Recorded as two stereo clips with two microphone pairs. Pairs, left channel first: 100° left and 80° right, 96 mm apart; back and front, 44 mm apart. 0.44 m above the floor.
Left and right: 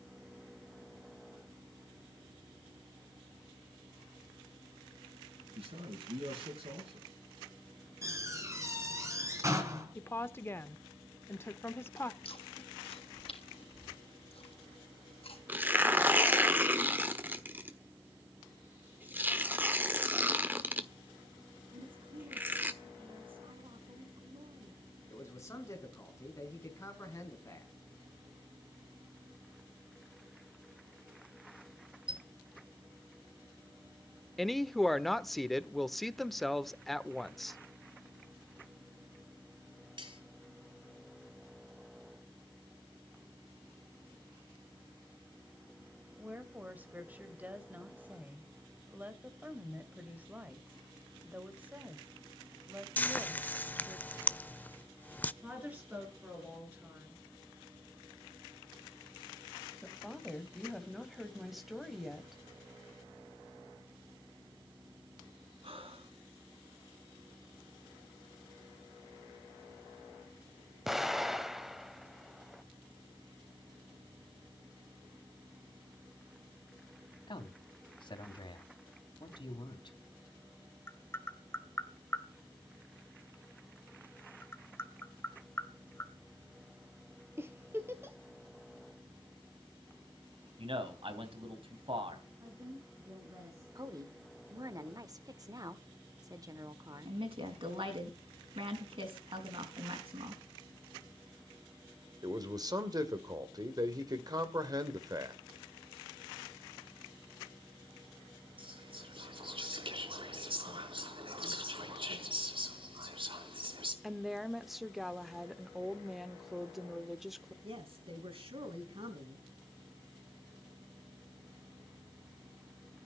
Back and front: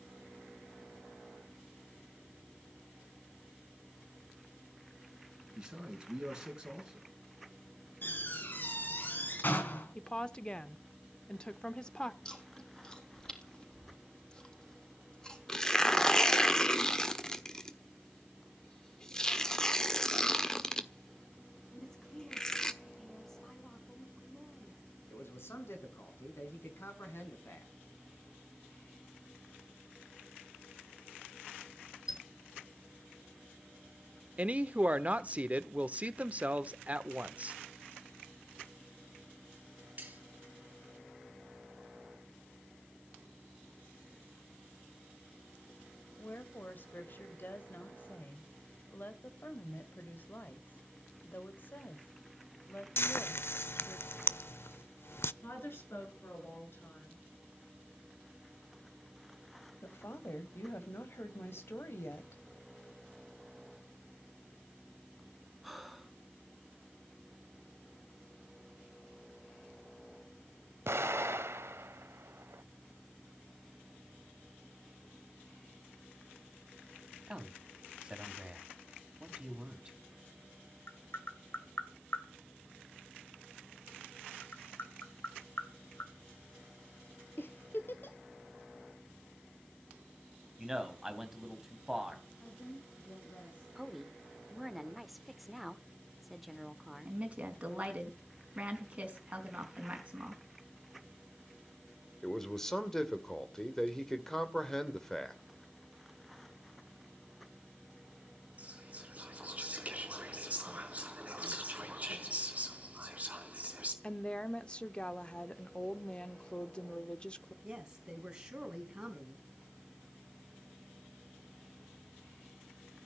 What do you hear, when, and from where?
5.5 s a man speaking: 70° right, 5 m
8.0 s a door slam: 135° right, 2.5 m
9.9 s a woman speaking: 130° left, 0.8 m
12.2 s chewing: 110° left, 3.5 m
15.5 s tearing paper: 120° right, 1.4 m
21.7 s a woman speaking: 100° right, 3.5 m
25.1 s a man speaking: 160° left, 4.5 m
32.1 s a squeak: 75° right, 1.5 m
34.4 s a woman speaking: 20° left, 0.9 m
40.0 s cutlery clinking: 45° right, 4.5 m
46.2 s a woman speaking: 150° right, 2 m
53.0 s frying: 165° left, 0.6 m
55.4 s a woman speaking: 150° right, 7.5 m
59.8 s a woman speaking: 165° right, 2.5 m
65.6 s breathing: 85° right, 2 m
70.9 s an explosion: 10° left, 0.9 m
77.3 s a man speaking: 75° left, 3 m
80.9 s tapping: 160° left, 1.6 m
87.4 s a giggle: 145° right, 1.8 m
90.6 s a man speaking: 80° right, 3.5 m
92.4 s a woman speaking: 130° right, 4.5 m
93.8 s a woman speaking: 85° right, 1.1 m
97.0 s a woman speaking: 60° right, 4 m
102.2 s a man speaking: 100° right, 2.0 m
108.6 s whispering: 55° right, 4.5 m
114.0 s a woman speaking: 165° right, 0.9 m
117.6 s a woman speaking: 70° right, 5 m